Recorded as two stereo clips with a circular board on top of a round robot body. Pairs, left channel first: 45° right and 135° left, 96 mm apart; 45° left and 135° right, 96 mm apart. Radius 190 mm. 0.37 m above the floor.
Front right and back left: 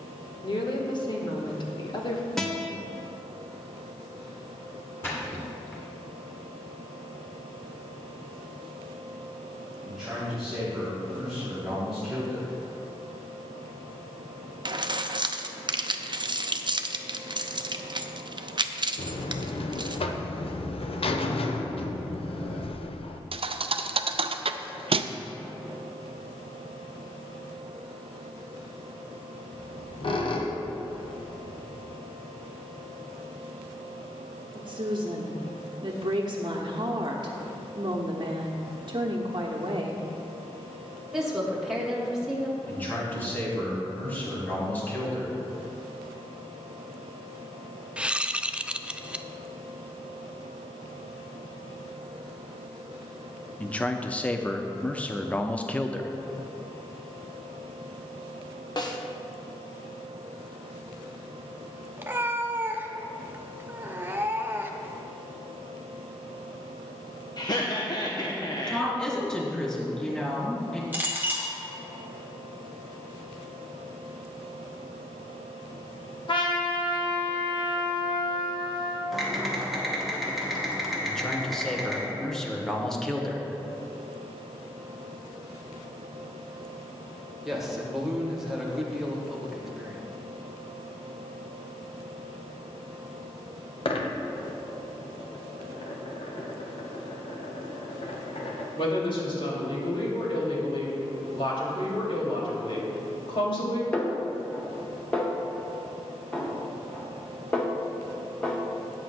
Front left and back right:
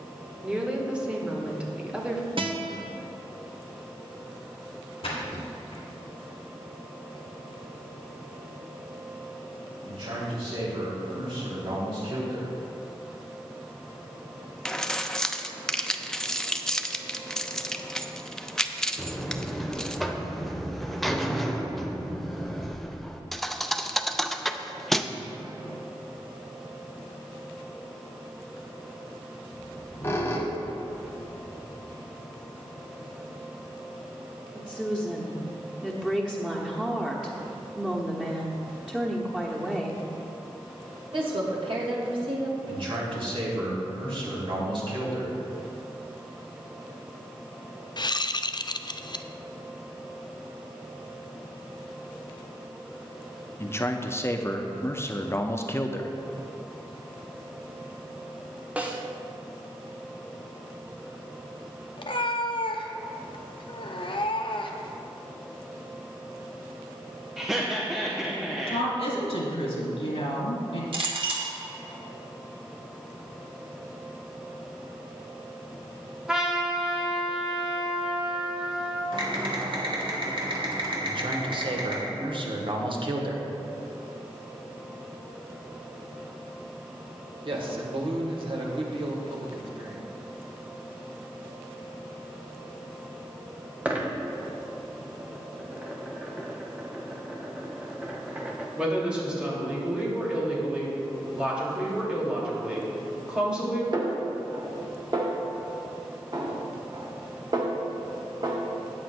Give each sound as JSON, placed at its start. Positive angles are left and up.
{"t": 0.4, "sound": "a woman speaking", "azimuth_deg": -60, "distance_m": 1.8}
{"t": 2.4, "sound": "a guitar", "azimuth_deg": -130, "distance_m": 1.5}
{"t": 5.0, "sound": "a splash", "azimuth_deg": 20, "distance_m": 2.5}
{"t": 9.8, "sound": "a man speaking", "azimuth_deg": -140, "distance_m": 3.5}
{"t": 14.7, "sound": "keys jangling", "azimuth_deg": 125, "distance_m": 0.7}
{"t": 19.0, "sound": "a buzzer", "azimuth_deg": -45, "distance_m": 0.8}
{"t": 23.3, "sound": "a thud", "azimuth_deg": 130, "distance_m": 0.5}
{"t": 29.5, "sound": "a squeak", "azimuth_deg": -20, "distance_m": 1.1}
{"t": 34.5, "sound": "a woman speaking", "azimuth_deg": 145, "distance_m": 1.2}
{"t": 41.1, "sound": "a woman speaking", "azimuth_deg": -140, "distance_m": 2.5}
{"t": 42.7, "sound": "a man speaking", "azimuth_deg": -115, "distance_m": 3.5}
{"t": 48.0, "sound": "a whoosh", "azimuth_deg": 60, "distance_m": 0.6}
{"t": 53.6, "sound": "a man speaking", "azimuth_deg": 15, "distance_m": 0.9}
{"t": 58.8, "sound": "a snare drum", "azimuth_deg": -65, "distance_m": 1.4}
{"t": 62.0, "sound": "a cat meowing", "azimuth_deg": 70, "distance_m": 0.8}
{"t": 67.4, "sound": "laughter", "azimuth_deg": -50, "distance_m": 1.4}
{"t": 68.7, "sound": "a woman speaking", "azimuth_deg": 35, "distance_m": 3.0}
{"t": 70.9, "sound": "a clink", "azimuth_deg": -155, "distance_m": 2.0}
{"t": 76.3, "sound": "a trumpet", "azimuth_deg": -55, "distance_m": 1.8}
{"t": 79.1, "sound": "typing on a keyboard", "azimuth_deg": -135, "distance_m": 2.5}
{"t": 81.0, "sound": "a man speaking", "azimuth_deg": -130, "distance_m": 1.6}
{"t": 87.5, "sound": "a man speaking", "azimuth_deg": -140, "distance_m": 1.9}
{"t": 93.8, "sound": "a dropped coin", "azimuth_deg": -60, "distance_m": 1.2}
{"t": 98.8, "sound": "a woman speaking", "azimuth_deg": -55, "distance_m": 3.0}
{"t": 103.9, "sound": "a snare drum", "azimuth_deg": -120, "distance_m": 1.8}